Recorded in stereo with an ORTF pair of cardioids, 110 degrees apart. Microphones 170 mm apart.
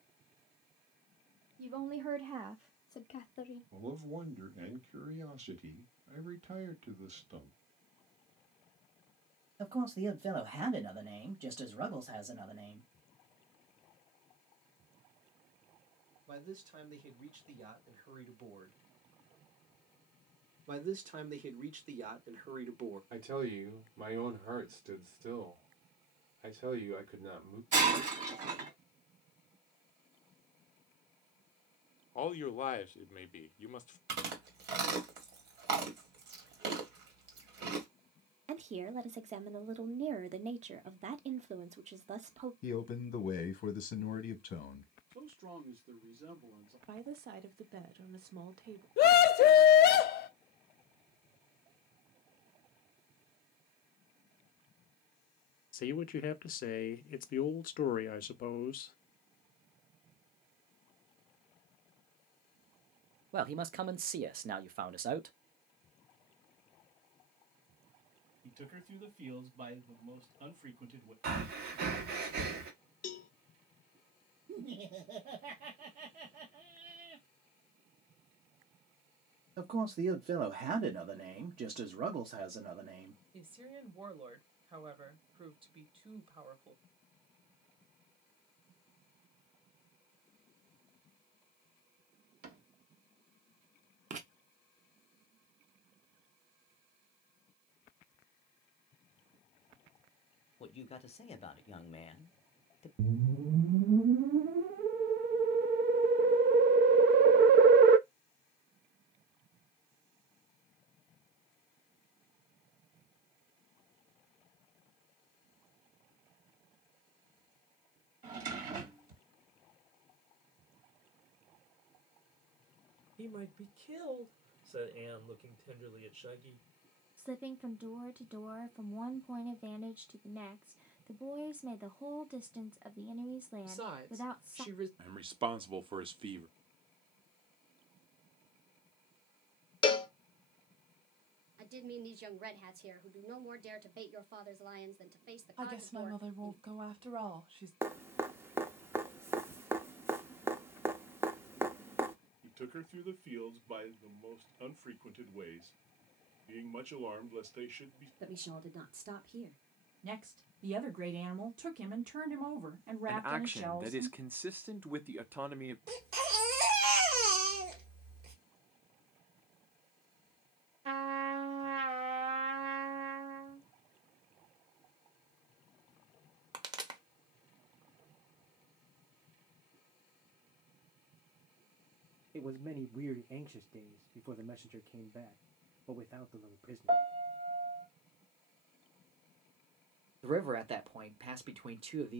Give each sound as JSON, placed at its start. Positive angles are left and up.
{"t": 1.6, "sound": "a woman speaking", "azimuth_deg": -60, "distance_m": 1.1}
{"t": 3.7, "sound": "a man speaking", "azimuth_deg": -40, "distance_m": 1.4}
{"t": 9.6, "sound": "a man speaking", "azimuth_deg": -35, "distance_m": 1.3}
{"t": 16.3, "sound": "a man speaking", "azimuth_deg": -45, "distance_m": 1.7}
{"t": 20.7, "sound": "a man speaking", "azimuth_deg": -50, "distance_m": 1.1}
{"t": 23.1, "sound": "a man speaking", "azimuth_deg": -55, "distance_m": 1.4}
{"t": 27.7, "sound": "breaking glass", "azimuth_deg": -45, "distance_m": 1.8}
{"t": 32.1, "sound": "a man speaking", "azimuth_deg": 45, "distance_m": 0.6}
{"t": 34.1, "sound": "chewing", "azimuth_deg": -70, "distance_m": 1.6}
{"t": 38.5, "sound": "a woman speaking", "azimuth_deg": -40, "distance_m": 0.8}
{"t": 42.6, "sound": "a man speaking", "azimuth_deg": 55, "distance_m": 0.9}
{"t": 45.1, "sound": "a man speaking", "azimuth_deg": -55, "distance_m": 1.2}
{"t": 46.9, "sound": "a woman speaking", "azimuth_deg": -70, "distance_m": 0.8}
{"t": 49.0, "sound": "a scream", "azimuth_deg": 65, "distance_m": 0.6}
{"t": 55.7, "sound": "a man speaking", "azimuth_deg": 55, "distance_m": 0.6}
{"t": 63.3, "sound": "a man speaking", "azimuth_deg": -60, "distance_m": 0.6}
{"t": 68.4, "sound": "a man speaking", "azimuth_deg": -45, "distance_m": 1.8}
{"t": 71.2, "sound": "breathing", "azimuth_deg": -60, "distance_m": 1.2}
{"t": 73.0, "sound": "a cowbell", "azimuth_deg": 45, "distance_m": 0.5}
{"t": 74.5, "sound": "laughter", "azimuth_deg": -60, "distance_m": 1.1}
{"t": 79.6, "sound": "a man speaking", "azimuth_deg": -50, "distance_m": 0.8}
{"t": 83.3, "sound": "a woman speaking", "azimuth_deg": -30, "distance_m": 1.0}
{"t": 92.4, "sound": "a cupboard door", "azimuth_deg": -60, "distance_m": 1.2}
{"t": 94.1, "sound": "writing", "azimuth_deg": -45, "distance_m": 0.9}
{"t": 100.6, "sound": "a man speaking", "azimuth_deg": 35, "distance_m": 0.8}
{"t": 103.0, "sound": "a whoosh", "azimuth_deg": -60, "distance_m": 0.6}
{"t": 118.2, "sound": "a drawer", "azimuth_deg": -50, "distance_m": 1.8}
{"t": 123.2, "sound": "a man speaking", "azimuth_deg": -40, "distance_m": 1.7}
{"t": 127.2, "sound": "a woman speaking", "azimuth_deg": -10, "distance_m": 0.5}
{"t": 133.7, "sound": "a woman speaking", "azimuth_deg": -30, "distance_m": 1.0}
{"t": 135.0, "sound": "a man speaking", "azimuth_deg": -30, "distance_m": 0.7}
{"t": 139.8, "sound": "a cowbell", "azimuth_deg": 25, "distance_m": 0.8}
{"t": 141.6, "sound": "a woman speaking", "azimuth_deg": -60, "distance_m": 1.0}
{"t": 145.6, "sound": "a woman speaking", "azimuth_deg": -30, "distance_m": 1.2}
{"t": 147.8, "sound": "dripping", "azimuth_deg": -15, "distance_m": 0.6}
{"t": 152.4, "sound": "a man speaking", "azimuth_deg": -40, "distance_m": 1.1}
{"t": 158.2, "sound": "a woman speaking", "azimuth_deg": -55, "distance_m": 1.3}
{"t": 160.0, "sound": "a woman speaking", "azimuth_deg": -55, "distance_m": 1.2}
{"t": 163.1, "sound": "a man speaking", "azimuth_deg": -10, "distance_m": 0.5}
{"t": 165.9, "sound": "a baby crying", "azimuth_deg": -60, "distance_m": 1.5}
{"t": 170.8, "sound": "a trumpet", "azimuth_deg": -35, "distance_m": 0.9}
{"t": 176.5, "sound": "a pop", "azimuth_deg": -25, "distance_m": 0.9}
{"t": 182.3, "sound": "a man speaking", "azimuth_deg": -20, "distance_m": 0.5}
{"t": 186.9, "sound": "a piano", "azimuth_deg": -65, "distance_m": 1.6}
{"t": 190.2, "sound": "a man speaking", "azimuth_deg": -35, "distance_m": 0.9}